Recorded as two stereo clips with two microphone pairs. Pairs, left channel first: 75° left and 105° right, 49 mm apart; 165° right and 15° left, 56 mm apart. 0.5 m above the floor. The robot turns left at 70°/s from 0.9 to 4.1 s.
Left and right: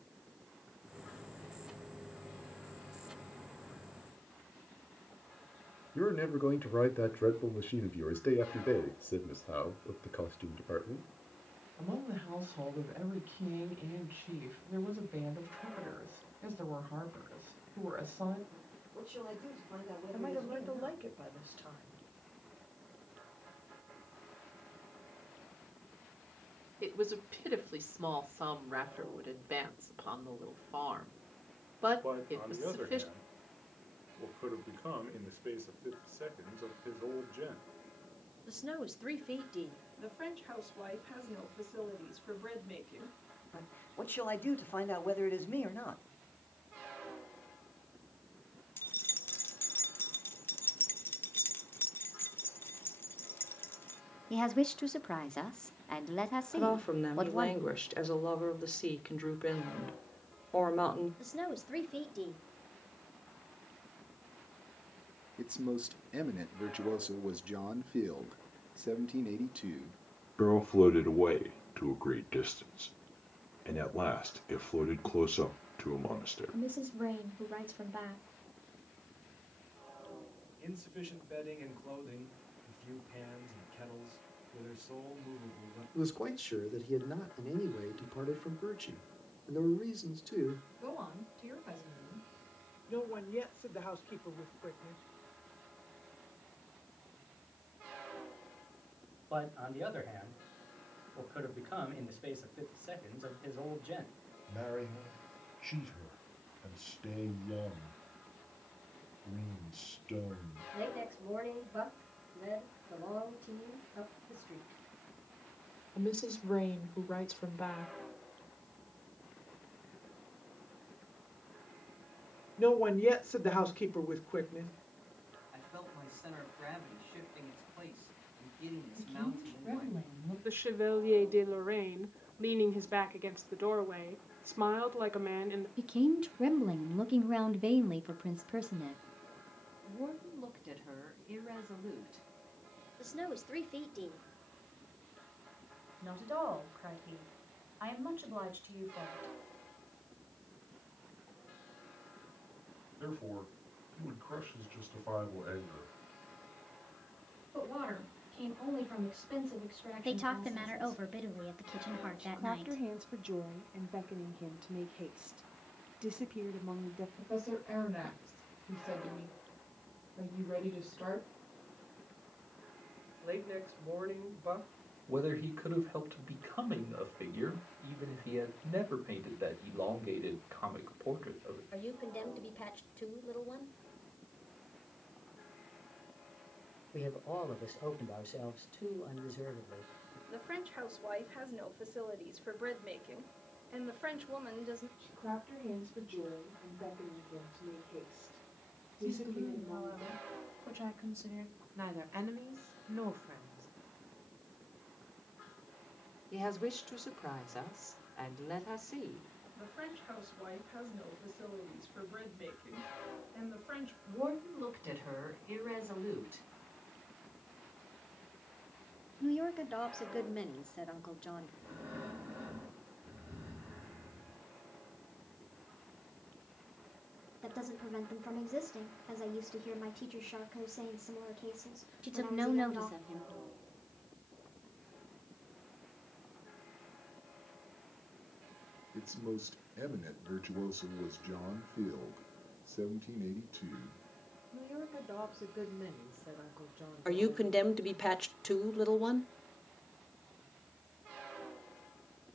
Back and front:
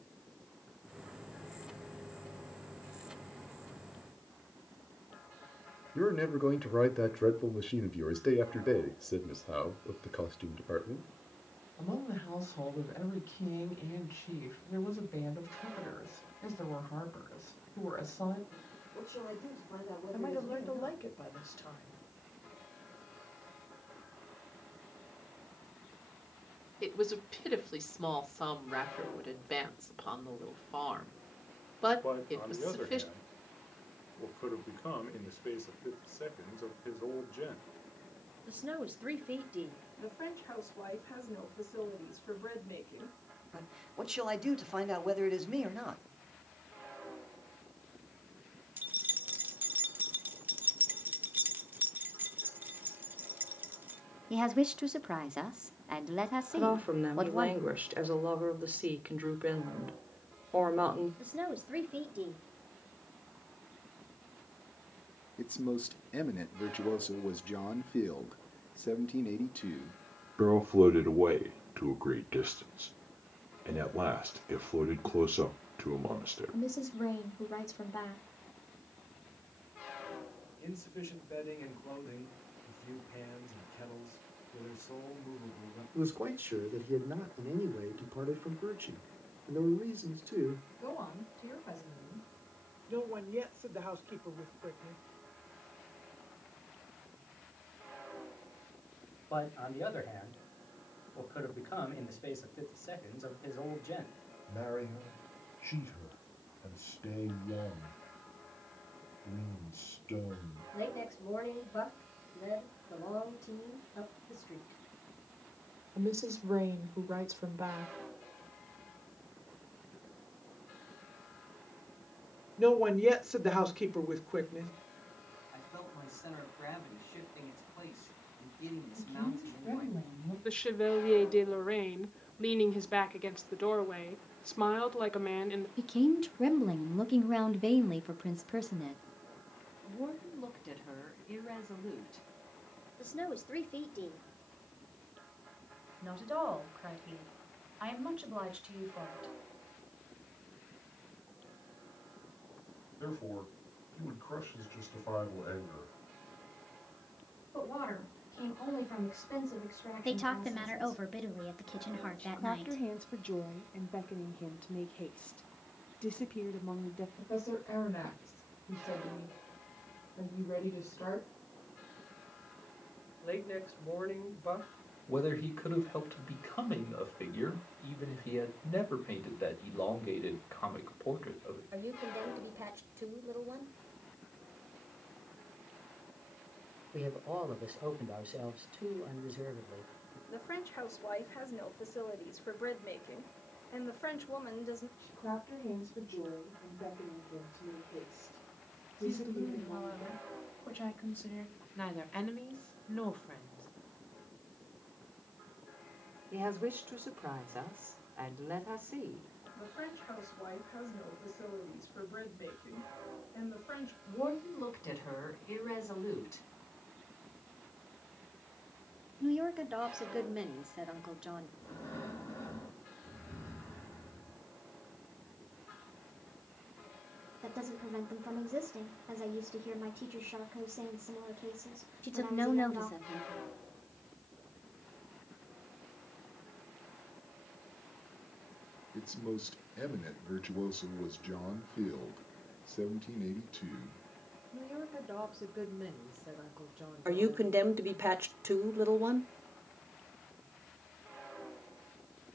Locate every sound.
6.0 s a man speaking: 125° left, 0.9 m
11.8 s a woman speaking: 145° right, 3.5 m
18.5 s a man speaking: 165° right, 5 m
20.1 s a woman speaking: 150° right, 2.5 m
26.8 s a woman speaking: 95° right, 1.6 m
32.0 s a man speaking: 130° right, 1.7 m
38.5 s a woman speaking: 35° right, 1.3 m
40.0 s a woman speaking: straight behind, 4 m
43.5 s a man speaking: 85° left, 0.9 m
48.8 s keys jangling: 50° left, 0.5 m
54.3 s a woman speaking: 40° left, 0.7 m
56.5 s a woman speaking: 25° left, 1.2 m
61.2 s a woman speaking: 5° right, 1.3 m
65.4 s a man speaking: 140° right, 0.8 m
70.4 s a man speaking: 25° left, 0.8 m
76.5 s a woman speaking: 150° right, 2.5 m
80.6 s a man speaking: 175° right, 3.5 m
85.9 s a man speaking: 10° right, 1.9 m
90.8 s a woman speaking: 170° right, 4.5 m
92.9 s a woman speaking: 30° left, 1.0 m
99.3 s a man speaking: 165° right, 3 m
104.5 s a man speaking: 165° left, 3 m
110.7 s a woman speaking: 155° right, 4.5 m
116.0 s a woman speaking: 10° left, 1.4 m
122.6 s a woman speaking: 85° left, 0.9 m
125.5 s a man speaking: 160° right, 4.5 m
128.9 s a woman speaking: 175° left, 3 m
130.4 s a woman speaking: 100° right, 1.0 m
135.8 s a woman speaking: 85° right, 0.7 m
139.9 s a woman speaking: 115° right, 1.3 m
143.0 s a woman speaking: 160° left, 1.2 m
146.0 s a woman speaking: 65° right, 3.5 m
153.0 s a man speaking: 150° right, 5.5 m
157.5 s a woman speaking: 175° right, 6.5 m
160.1 s a woman speaking: 95° right, 1.0 m
162.2 s a woman speaking: 135° right, 0.8 m
167.2 s a woman speaking: 170° right, 5 m
173.2 s a woman speaking: 125° right, 2.5 m
175.1 s a man speaking: 130° right, 2.5 m
181.7 s a woman speaking: 15° left, 1.6 m
186.9 s a man speaking: 40° left, 1.3 m
190.3 s a woman speaking: 165° right, 1.3 m
195.0 s a woman speaking: 160° right, 5 m
199.0 s a woman speaking: 115° right, 3 m
201.8 s a woman speaking: 100° right, 1.6 m
206.3 s a woman speaking: 5° right, 1.7 m
209.5 s a woman speaking: 175° right, 6.5 m
214.1 s a woman speaking: 145° right, 5 m
219.2 s a woman speaking: 50° left, 1.0 m
221.6 s breathing: 145° right, 4.5 m
227.4 s a woman speaking: 25° right, 1.6 m
232.0 s a woman speaking: 160° right, 1.2 m
238.9 s a man speaking: 100° right, 1.6 m
244.5 s a woman speaking: 60° right, 1.4 m
247.1 s a woman speaking: 10° right, 1.1 m